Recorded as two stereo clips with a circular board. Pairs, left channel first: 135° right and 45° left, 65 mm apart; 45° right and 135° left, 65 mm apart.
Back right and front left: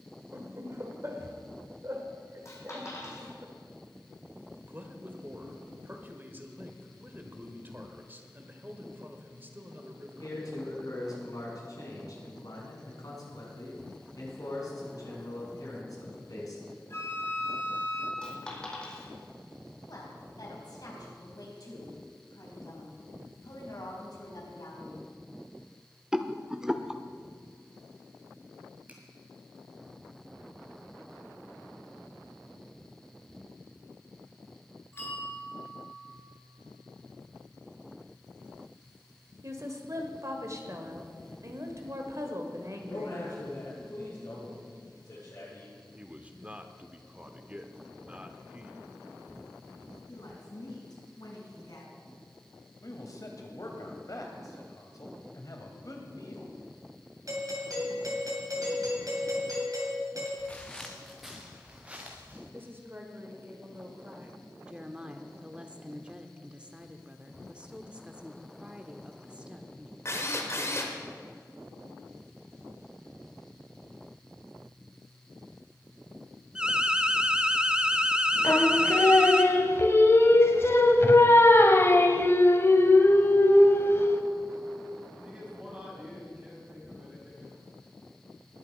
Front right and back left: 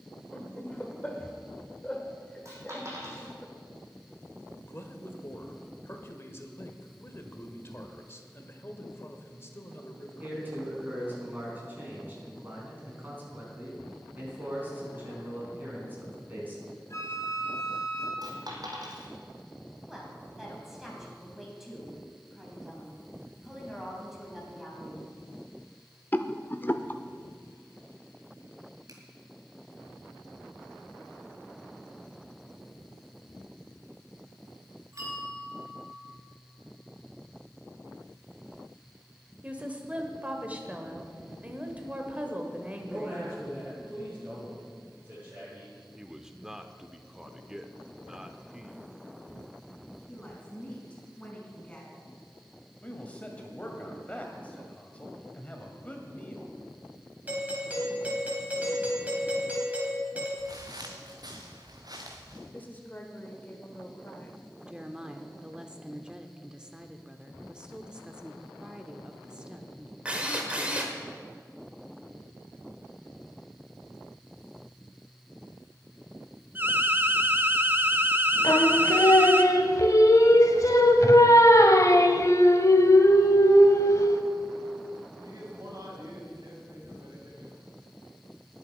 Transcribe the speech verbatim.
Glad with horror, Hercules at length quitted gloomy Tartarus and beheld in front of him still another river. Here too occurs the marked change in climate and consequently in forests and general appearance of the basin. Well, that old statue will wait too, cried Bella, pulling her off into another gallery. He was a slim, foppish fellow, and he looked more puzzled than angry. Don't answer that, please don't, said Shaggy. He was not to be caught again, not he. He likes meat when he can get it. We will set to work on that, said Hansel, and have a good meal. This is Gregory gave a low cry. Jeremiah, the less energetic and decided brother, was still discussing the propriety of the step.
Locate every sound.
0.3 s laughter: 25° left, 1.2 m
2.5 s a dropped coin: straight behind, 4.5 m
4.7 s a man speaking: 5° right, 1.4 m
10.2 s a man speaking: 165° right, 4 m
16.9 s a flute: 85° right, 2 m
18.2 s a dropped coin: 150° left, 2.5 m
19.9 s a woman speaking: 140° right, 3 m
26.1 s a rattle: 25° right, 0.6 m
28.9 s a finger snap: 115° left, 2.5 m
34.9 s a bell: 175° left, 2.5 m
39.4 s a woman speaking: 70° left, 1.3 m
42.9 s a man speaking: 165° right, 6 m
46.0 s a man speaking: 70° left, 0.8 m
50.1 s a woman speaking: 115° right, 3.5 m
52.8 s a man speaking: 110° right, 2 m
57.3 s a doorbell: 70° left, 3 m
60.4 s footsteps: 160° left, 1.5 m; by 62.4 s 110° left, 2.5 m
62.5 s a woman speaking: 5° left, 1.7 m
64.6 s a woman speaking: 85° left, 0.7 m
70.0 s a drill: 160° right, 1.6 m
76.5 s an alarm: 115° left, 0.7 m
78.4 s singing: 80° right, 0.7 m
85.2 s a man speaking: 115° left, 3.5 m